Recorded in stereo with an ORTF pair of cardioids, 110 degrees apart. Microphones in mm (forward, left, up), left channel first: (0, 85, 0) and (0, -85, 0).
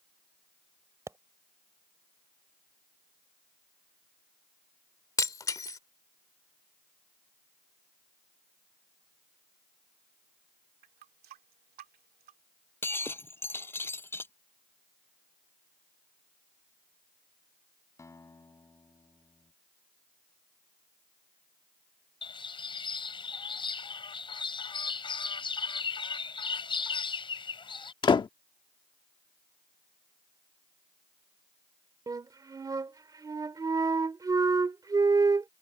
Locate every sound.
1.1 s a pop: 15° right
5.2 s breaking glass: 20° left
10.8 s a running tap: 65° right
12.8 s breaking glass: 15° left
18.0 s a guitar: 15° left
22.2 s a bird: 30° left
28.0 s a door slam: 30° left
32.1 s a flute: 20° right